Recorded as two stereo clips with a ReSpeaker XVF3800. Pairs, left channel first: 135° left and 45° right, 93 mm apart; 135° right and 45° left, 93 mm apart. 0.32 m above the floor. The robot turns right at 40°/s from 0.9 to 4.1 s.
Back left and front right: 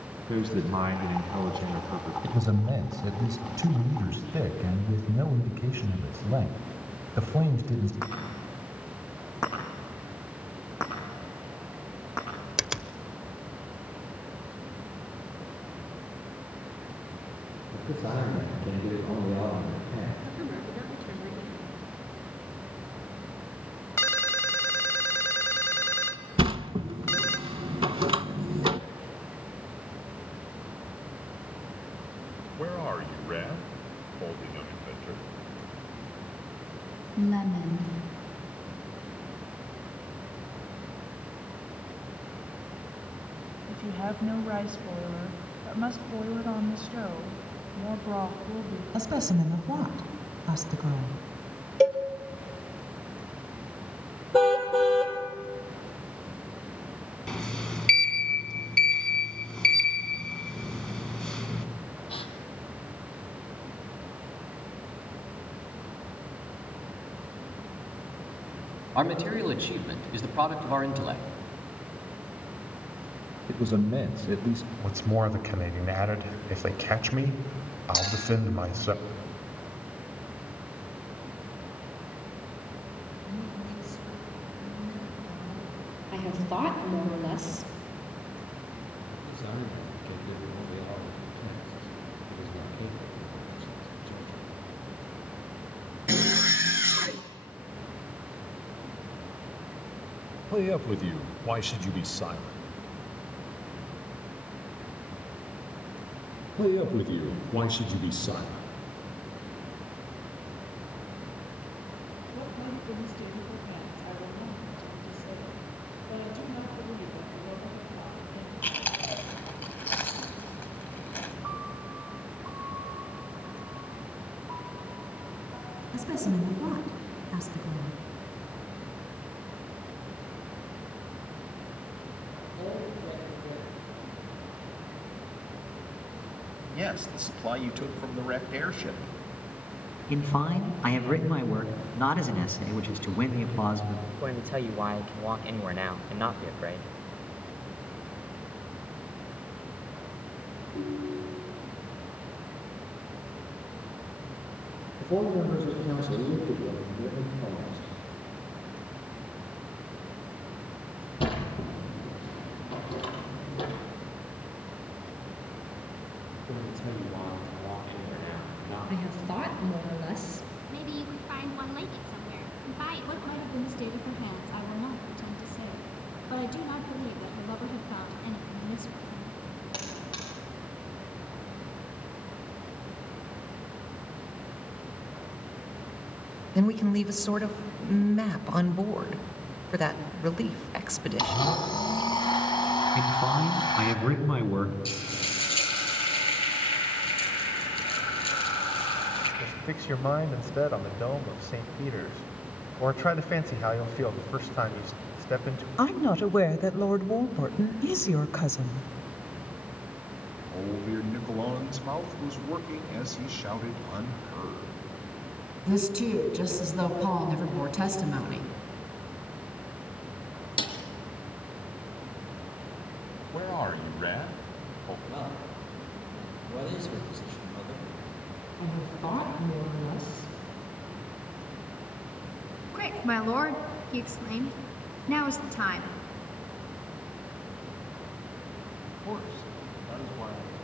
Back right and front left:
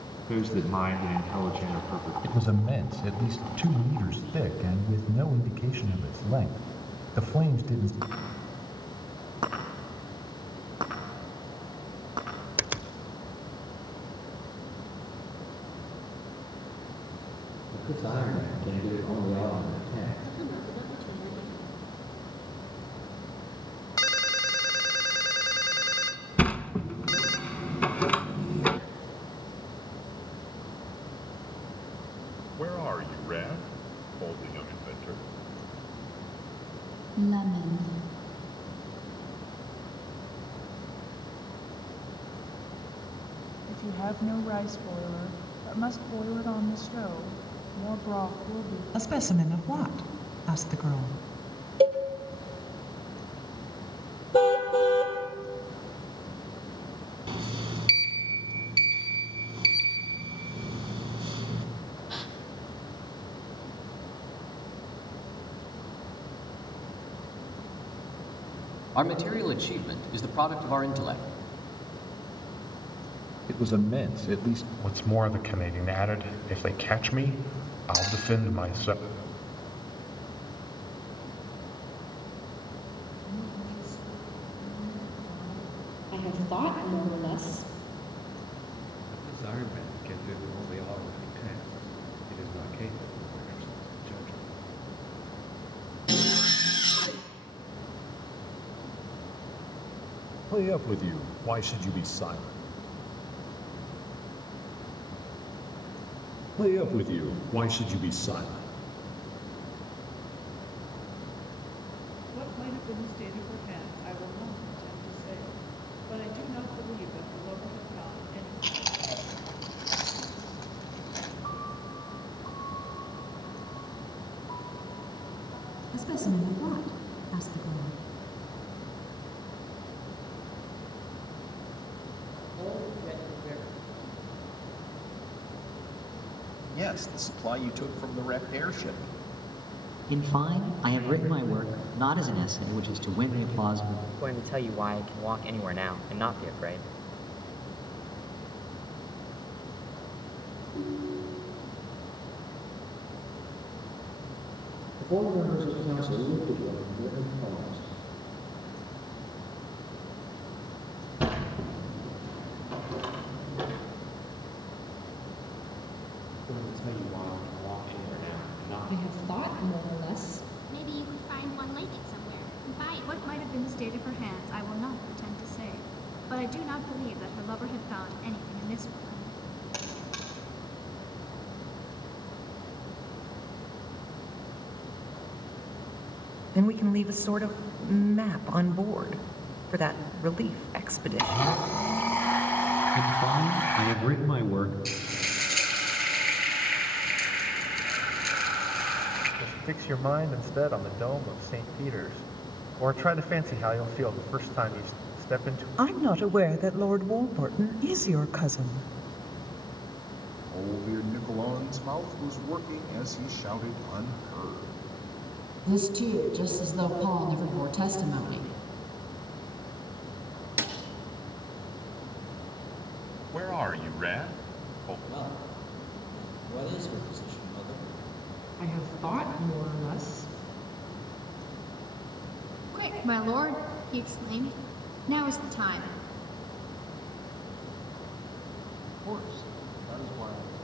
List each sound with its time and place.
0.3 s a man speaking: 50° right, 2.5 m; by 2.1 s straight ahead, 2.5 m
2.2 s a man speaking: 75° right, 2.0 m; by 7.9 s straight ahead, 2.0 m
8.0 s a chime: 80° left, 8 m
12.6 s a finger snap: 25° left, 0.7 m
17.7 s a man speaking: 160° right, 8.5 m
20.2 s a woman speaking: 120° right, 4 m
24.0 s a ringtone: 170° right, 1.1 m
26.4 s a sliding door: 60° right, 0.7 m
32.6 s a man speaking: 165° right, 1.5 m
37.2 s a woman speaking: 60° left, 2.5 m
43.7 s a woman speaking: 115° right, 2 m
48.9 s a woman speaking: 50° right, 1.8 m
51.8 s a cowbell: 50° left, 3.5 m
54.3 s a car horn: 135° right, 5 m
57.3 s a sliding door: 55° left, 1.5 m
62.1 s a gasp: 135° left, 2 m
69.0 s a man speaking: 110° right, 2.5 m
73.5 s a man speaking: 40° right, 1.0 m
74.8 s a man speaking: 80° right, 1.6 m
77.9 s a clink: 100° left, 8 m
83.3 s a woman speaking: 140° right, 7 m
86.1 s a woman speaking: 130° right, 7 m
89.1 s a man speaking: 155° left, 6 m
96.1 s a zipper: 110° right, 1.0 m
100.5 s a man speaking: 135° right, 1.0 m
106.6 s a man speaking: 170° left, 3.5 m
112.3 s a woman speaking: 150° left, 6.5 m
118.6 s chewing: 160° right, 1.3 m
121.4 s a piano: 115° right, 4 m
125.9 s a woman speaking: 110° right, 4.5 m
132.6 s a man speaking: 130° left, 6.5 m
136.7 s a man speaking: 120° right, 1.8 m
140.1 s a man speaking: 65° left, 3 m
144.1 s a man speaking: straight ahead, 1.0 m
150.8 s a ringtone: 170° right, 6.5 m
155.0 s a man speaking: 90° left, 9 m
161.2 s a sliding door: 120° left, 5.5 m
166.3 s a man speaking: 175° right, 7 m
168.9 s a woman speaking: 145° right, 5 m
170.7 s a woman speaking: 120° right, 3.5 m
173.1 s a woman speaking: 140° left, 3 m
179.7 s a buzzer: 170° left, 8.5 m
186.6 s a woman speaking: 45° left, 1.4 m
191.2 s a blender: 160° left, 2.5 m
192.9 s a man speaking: 150° right, 2.5 m
194.8 s frying: 135° left, 7.5 m
199.4 s a man speaking: 90° left, 1.5 m
205.8 s a woman speaking: 90° left, 1.0 m
210.5 s a man speaking: 35° left, 1.9 m
215.7 s a woman speaking: 40° left, 3.5 m
220.6 s a snare drum: 110° left, 2.5 m
223.3 s a man speaking: 130° left, 1.7 m
225.1 s a man speaking: 145° right, 9.5 m
228.6 s a woman speaking: 135° left, 3 m
232.7 s a woman speaking: 60° left, 3 m
239.1 s a man speaking: 65° left, 3 m